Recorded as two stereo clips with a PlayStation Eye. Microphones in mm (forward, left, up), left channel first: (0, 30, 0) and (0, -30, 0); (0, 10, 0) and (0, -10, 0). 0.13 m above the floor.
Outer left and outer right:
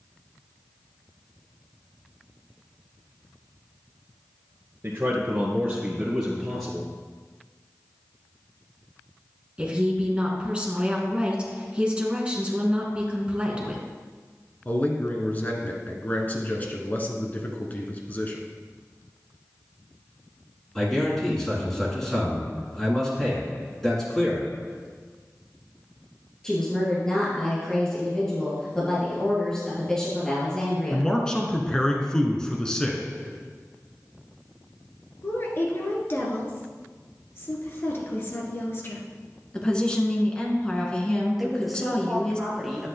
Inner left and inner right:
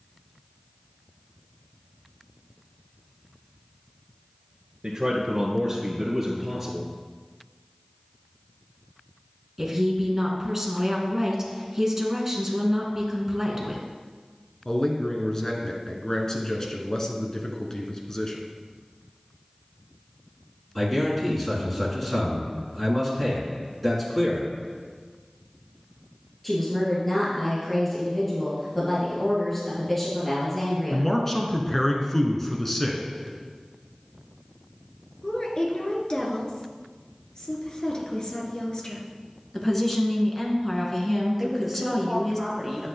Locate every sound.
4.8 s a man speaking: 45° right (ahead or behind), 1.6 m; by 6.9 s centre (ahead or behind), 2 m
9.6 s a woman speaking: 20° right (ahead or behind), 1.5 m
14.7 s a man speaking: 30° left (ahead or behind), 1.2 m
20.8 s a man speaking: 5° left (ahead or behind), 1.8 m
26.4 s a woman speaking: 10° left (ahead or behind), 2.5 m
30.9 s a man speaking: 10° left (ahead or behind), 1.1 m
35.2 s a woman speaking: 45° left (ahead or behind), 1.6 m
39.5 s a woman speaking: 15° left (ahead or behind), 1.4 m
41.4 s a woman speaking: centre (ahead or behind), 2.0 m